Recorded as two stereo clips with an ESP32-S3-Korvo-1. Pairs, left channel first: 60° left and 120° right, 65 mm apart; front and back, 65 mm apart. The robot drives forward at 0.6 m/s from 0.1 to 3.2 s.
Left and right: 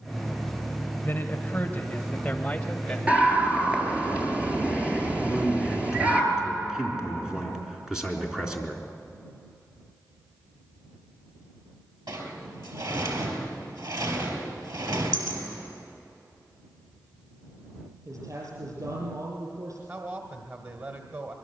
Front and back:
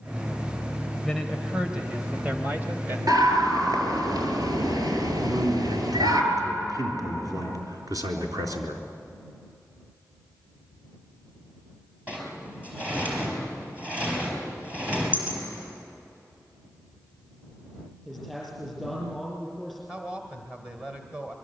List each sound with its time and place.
1.0 s a man speaking: 90° left, 1.7 m; by 3.0 s 135° left, 2 m
3.1 s a scream: 170° left, 5.5 m
5.2 s a man speaking: 160° left, 4 m
12.1 s a sliding door: 110° right, 4 m
18.1 s a man speaking: 95° right, 7.5 m
19.9 s a man speaking: 115° right, 1.5 m